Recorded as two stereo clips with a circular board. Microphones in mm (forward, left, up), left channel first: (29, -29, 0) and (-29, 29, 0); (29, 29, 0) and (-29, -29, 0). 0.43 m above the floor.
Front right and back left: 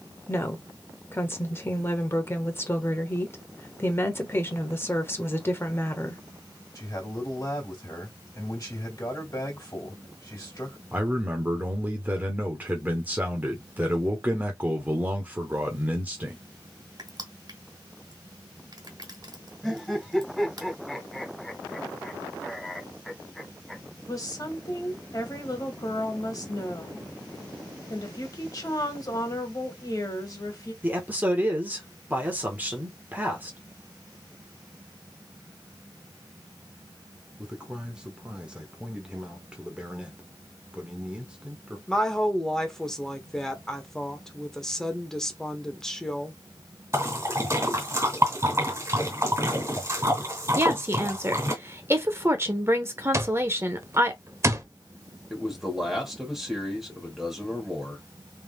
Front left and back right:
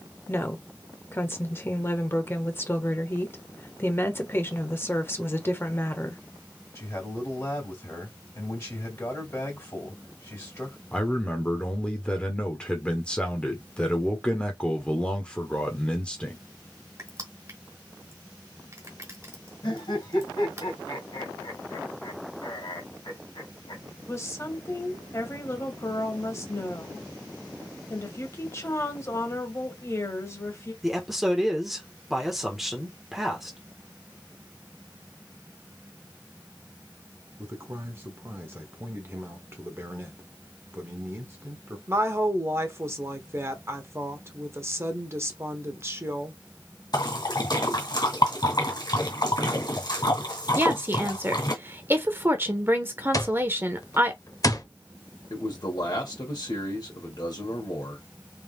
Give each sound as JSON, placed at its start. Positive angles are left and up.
{"t": 0.3, "sound": "a woman speaking", "azimuth_deg": 0, "distance_m": 1.0}
{"t": 6.8, "sound": "a man speaking", "azimuth_deg": 0, "distance_m": 2.0}
{"t": 10.9, "sound": "a man speaking", "azimuth_deg": 105, "distance_m": 1.0}
{"t": 17.0, "sound": "crushing", "azimuth_deg": 175, "distance_m": 1.9}
{"t": 19.6, "sound": "laughter", "azimuth_deg": 45, "distance_m": 2.0}
{"t": 24.1, "sound": "a woman speaking", "azimuth_deg": -5, "distance_m": 1.7}
{"t": 30.8, "sound": "a man speaking", "azimuth_deg": 140, "distance_m": 1.4}
{"t": 37.4, "sound": "a man speaking", "azimuth_deg": -155, "distance_m": 1.1}
{"t": 41.9, "sound": "a woman speaking", "azimuth_deg": -125, "distance_m": 1.0}
{"t": 46.9, "sound": "a splash", "azimuth_deg": 80, "distance_m": 2.5}
{"t": 50.5, "sound": "a woman speaking", "azimuth_deg": 175, "distance_m": 1.0}
{"t": 53.1, "sound": "an alarm clock", "azimuth_deg": 85, "distance_m": 0.7}
{"t": 55.3, "sound": "a man speaking", "azimuth_deg": 50, "distance_m": 1.7}